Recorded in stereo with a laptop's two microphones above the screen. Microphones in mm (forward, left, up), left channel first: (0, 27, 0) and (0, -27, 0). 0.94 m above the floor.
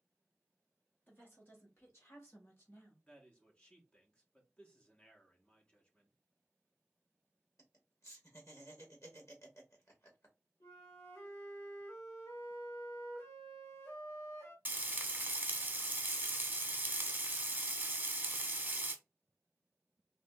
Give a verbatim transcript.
The vessel doesn't pitch half so much now. That is what she thinks, but this is an error in my judgment.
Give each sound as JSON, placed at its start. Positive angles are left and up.
{"t": 1.1, "sound": "a woman speaking", "side_deg": 35, "distance_m": 1.3}
{"t": 3.0, "sound": "a man speaking", "side_deg": 20, "distance_m": 0.7}
{"t": 7.6, "sound": "laughter", "side_deg": 65, "distance_m": 1.0}
{"t": 10.6, "sound": "a flute", "side_deg": 70, "distance_m": 1.4}
{"t": 14.7, "sound": "frying", "side_deg": -35, "distance_m": 0.8}